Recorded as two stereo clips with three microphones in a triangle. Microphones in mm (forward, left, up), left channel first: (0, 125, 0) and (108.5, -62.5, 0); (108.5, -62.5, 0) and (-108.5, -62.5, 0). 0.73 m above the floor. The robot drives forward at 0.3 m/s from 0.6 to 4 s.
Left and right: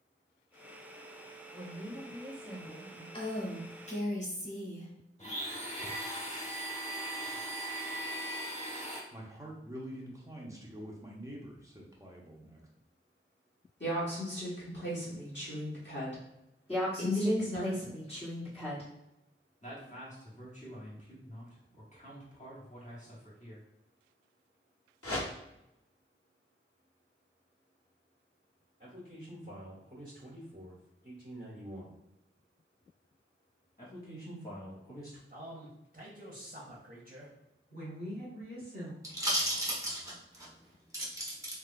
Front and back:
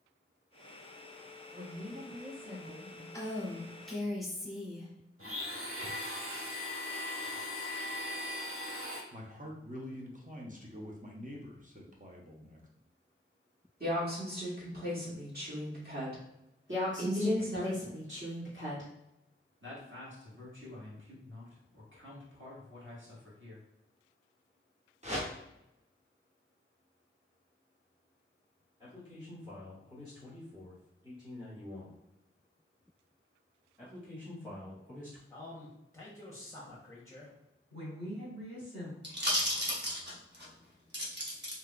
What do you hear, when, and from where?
1.5 s a woman speaking: 130° right, 1.2 m; by 3.0 s 150° right, 1.4 m
3.1 s a woman speaking: 65° left, 1.0 m; by 4.9 s 90° left, 1.0 m
5.2 s a blender: 175° left, 0.7 m
9.1 s a man speaking: 130° right, 0.7 m
13.8 s a woman speaking: 145° left, 1.7 m
16.7 s a woman speaking: straight behind, 1.7 m
19.6 s a man speaking: 170° left, 1.4 m
25.0 s a whoosh: 125° left, 0.6 m
28.8 s a man speaking: 110° right, 1.4 m
33.8 s a man speaking: 105° left, 1.3 m
35.3 s a man speaking: 70° right, 0.9 m
37.7 s a woman speaking: 125° left, 2.0 m
39.0 s a pop: 135° right, 0.9 m